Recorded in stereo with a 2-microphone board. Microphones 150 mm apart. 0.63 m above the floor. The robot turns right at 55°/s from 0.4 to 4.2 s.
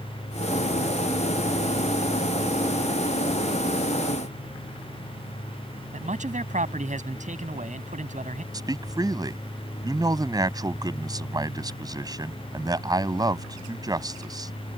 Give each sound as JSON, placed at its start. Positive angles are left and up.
{"t": 5.9, "sound": "a man speaking", "side_deg": -55}
{"t": 8.5, "sound": "a man speaking", "side_deg": -25}